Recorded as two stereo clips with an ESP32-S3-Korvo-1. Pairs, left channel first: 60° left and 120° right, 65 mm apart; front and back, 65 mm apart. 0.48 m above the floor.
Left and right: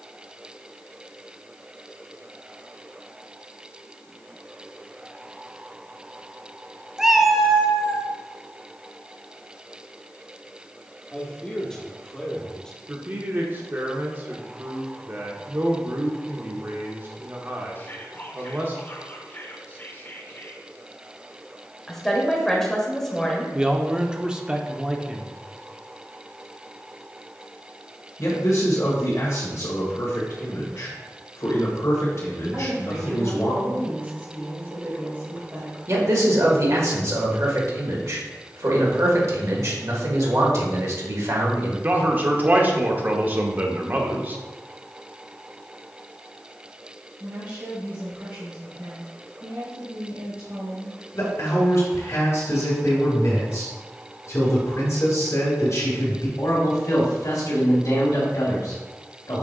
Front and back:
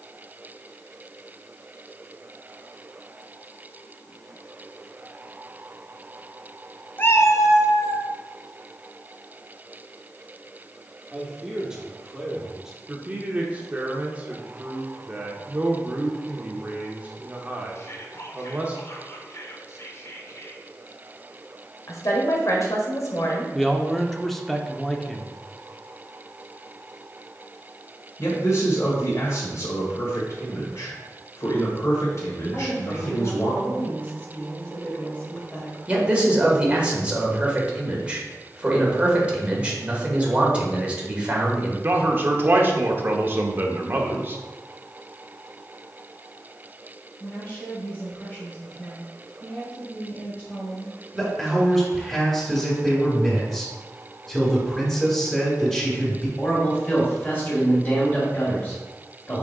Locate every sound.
7.0 s a cat meowing: 45° right, 0.5 m; by 8.1 s 20° right, 1.9 m
11.1 s a man speaking: 115° left, 1.3 m
12.9 s a man speaking: 135° right, 0.9 m
17.8 s whispering: 20° left, 1.1 m
21.9 s a woman speaking: 25° right, 1.6 m
23.5 s a man speaking: 80° right, 0.7 m
28.2 s a man speaking: 25° left, 1.7 m
32.5 s a woman speaking: 65° right, 2.5 m
35.9 s a man speaking: 115° right, 1.8 m
41.8 s a man speaking: 155° right, 1.0 m
47.2 s a woman speaking: 65° right, 1.9 m
51.1 s a man speaking: 90° left, 2 m
56.4 s a man speaking: 55° left, 1.9 m